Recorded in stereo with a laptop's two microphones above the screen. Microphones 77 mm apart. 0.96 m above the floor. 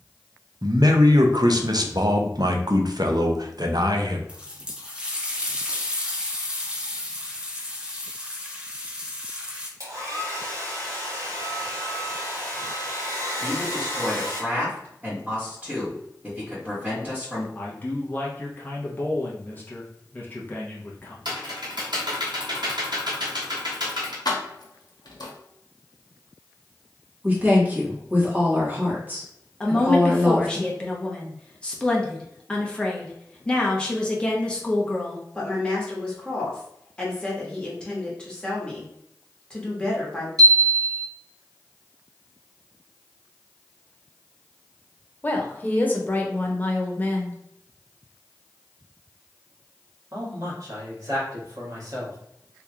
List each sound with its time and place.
0.6 s a man speaking: 65° right (ahead or behind), 0.5 m
4.3 s a running tap: 15° right (ahead or behind), 0.8 m
9.8 s a hair dryer: 45° right (ahead or behind), 1.6 m
13.4 s a man speaking: 15° right (ahead or behind), 1.9 m
17.6 s a man speaking: 25° left (ahead or behind), 0.8 m
21.2 s typing on a keyboard: 80° right, 1.1 m
24.2 s keys jangling: 70° left (ahead or behind), 0.7 m
27.2 s a woman speaking: 25° right (ahead or behind), 1.7 m
29.6 s a woman speaking: 15° left (ahead or behind), 0.9 m
35.4 s a woman speaking: 15° left (ahead or behind), 1.6 m
40.4 s a chime: 60° right (ahead or behind), 1.8 m
45.2 s a woman speaking: 25° left (ahead or behind), 0.6 m
50.1 s a man speaking: 50° right (ahead or behind), 1.7 m